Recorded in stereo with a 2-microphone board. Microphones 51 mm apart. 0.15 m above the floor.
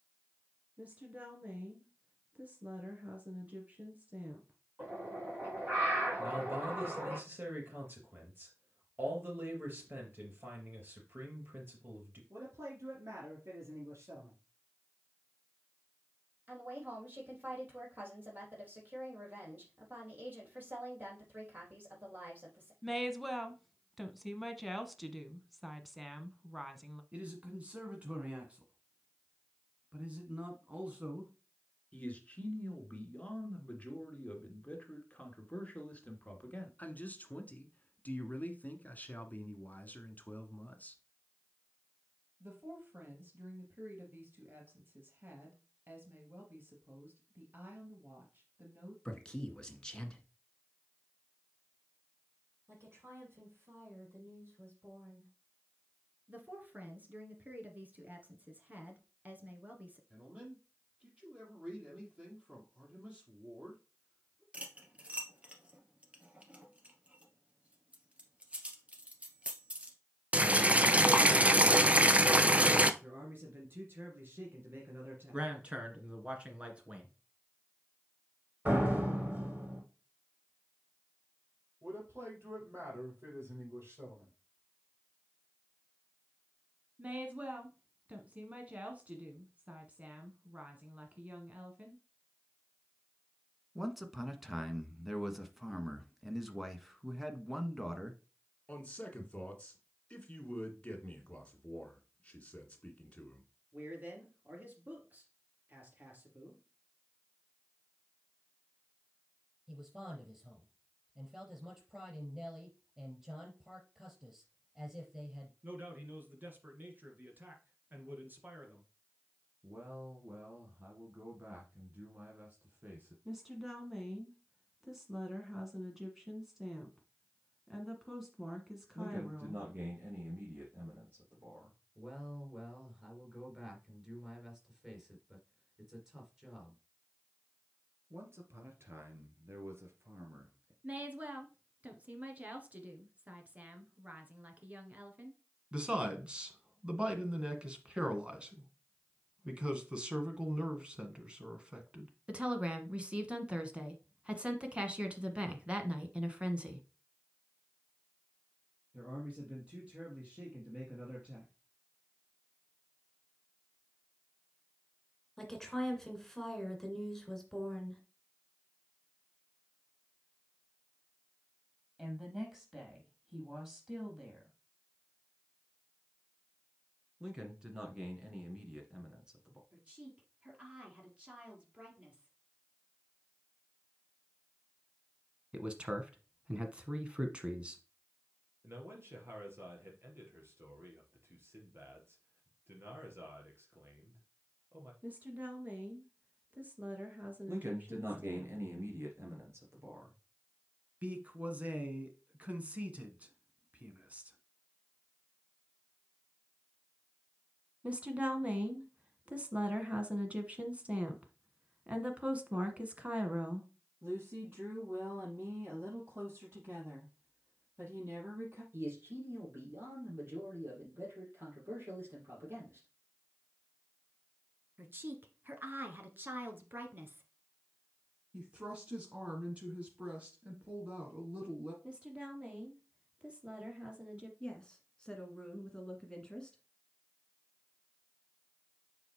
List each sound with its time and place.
0.8 s a woman speaking: 30° right (ahead or behind), 2 m
4.8 s a bird: 35° right (ahead or behind), 3.5 m
6.2 s a man speaking: 45° right (ahead or behind), 3.5 m
12.3 s a man speaking: 60° right (ahead or behind), 3.5 m
16.5 s a woman speaking: 40° right (ahead or behind), 5 m
22.8 s a woman speaking: centre (ahead or behind), 1.0 m
27.1 s a man speaking: 25° right (ahead or behind), 1.6 m
31.9 s a man speaking: 25° left (ahead or behind), 2.5 m
36.8 s a man speaking: 35° left (ahead or behind), 1.3 m
42.4 s a woman speaking: 45° right (ahead or behind), 3.5 m
49.0 s a man speaking: 15° left (ahead or behind), 1.8 m
52.7 s a woman speaking: 55° right (ahead or behind), 5.5 m
56.3 s a woman speaking: 35° right (ahead or behind), 2 m
60.1 s a man speaking: 25° right (ahead or behind), 3.5 m
64.5 s cutlery clinking: 25° right (ahead or behind), 1.6 m
70.3 s boiling: 25° right (ahead or behind), 0.7 m
73.0 s a man speaking: 45° right (ahead or behind), 2.5 m
75.3 s a man speaking: 25° right (ahead or behind), 2 m
78.7 s a door slam: 40° right (ahead or behind), 3.5 m
81.8 s a man speaking: 55° right (ahead or behind), 5.5 m
87.0 s a woman speaking: 30° right (ahead or behind), 1.1 m
93.8 s a man speaking: centre (ahead or behind), 1.1 m
98.7 s a man speaking: 25° left (ahead or behind), 2 m
103.7 s a man speaking: 40° right (ahead or behind), 3.5 m
109.7 s a man speaking: 10° right (ahead or behind), 5 m
115.6 s a man speaking: 40° right (ahead or behind), 2.5 m
119.6 s a man speaking: 35° right (ahead or behind), 1.9 m
123.2 s a woman speaking: 5° right (ahead or behind), 1.4 m
128.9 s a man speaking: 40° right (ahead or behind), 3 m
131.9 s a man speaking: 10° right (ahead or behind), 3 m
138.1 s a man speaking: 55° right (ahead or behind), 2 m
140.8 s a woman speaking: 30° right (ahead or behind), 1.8 m
145.7 s a man speaking: 20° right (ahead or behind), 1.5 m
152.3 s a woman speaking: 20° right (ahead or behind), 1.4 m
158.9 s a man speaking: 20° right (ahead or behind), 2 m
165.4 s a woman speaking: 10° left (ahead or behind), 2 m
172.0 s a woman speaking: 15° right (ahead or behind), 4.5 m
177.2 s a man speaking: 15° right (ahead or behind), 1.6 m
179.7 s a woman speaking: 25° right (ahead or behind), 3.5 m
185.5 s a man speaking: 20° right (ahead or behind), 1.1 m
188.6 s a man speaking: 55° right (ahead or behind), 3 m
195.0 s a woman speaking: 35° right (ahead or behind), 2.5 m
197.5 s a man speaking: 60° right (ahead or behind), 3 m
201.0 s a man speaking: 30° right (ahead or behind), 1.4 m
207.8 s a woman speaking: 25° right (ahead or behind), 1.4 m
214.0 s a woman speaking: 45° right (ahead or behind), 5 m
218.7 s a man speaking: 55° right (ahead or behind), 5 m
224.8 s a woman speaking: 40° right (ahead or behind), 1.7 m
228.3 s a woman speaking: 25° right (ahead or behind), 1.7 m
231.8 s a woman speaking: 20° right (ahead or behind), 3 m
234.4 s a woman speaking: 15° left (ahead or behind), 1.5 m